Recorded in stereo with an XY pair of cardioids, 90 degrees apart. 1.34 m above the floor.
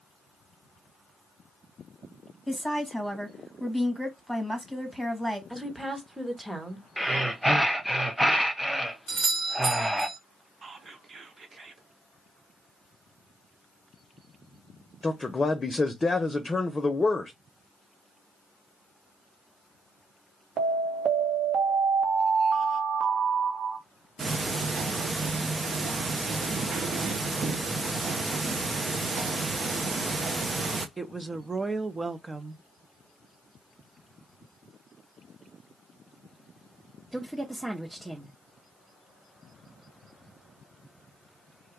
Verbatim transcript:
His sides, however, were being gripped by a muscular pair of legs. As we passed through the town, Doctor Gladby says Dad has a turn for the worst. It was a royal welcome. Don't forget the sandwich tin.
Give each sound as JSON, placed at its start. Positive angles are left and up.
{"t": 2.5, "sound": "a woman speaking", "azimuth_deg": -10, "distance_m": 1.4}
{"t": 5.5, "sound": "a woman speaking", "azimuth_deg": -10, "distance_m": 1.3}
{"t": 7.0, "sound": "breathing", "azimuth_deg": -5, "distance_m": 0.8}
{"t": 9.1, "sound": "a doorbell", "azimuth_deg": -50, "distance_m": 1.3}
{"t": 10.6, "sound": "whispering", "azimuth_deg": -50, "distance_m": 1.1}
{"t": 15.0, "sound": "a man speaking", "azimuth_deg": 25, "distance_m": 0.7}
{"t": 20.6, "sound": "an alarm", "azimuth_deg": -65, "distance_m": 1.0}
{"t": 24.2, "sound": "ticking", "azimuth_deg": -50, "distance_m": 0.5}
{"t": 31.0, "sound": "a woman speaking", "azimuth_deg": -30, "distance_m": 0.6}
{"t": 37.1, "sound": "a woman speaking", "azimuth_deg": -20, "distance_m": 0.8}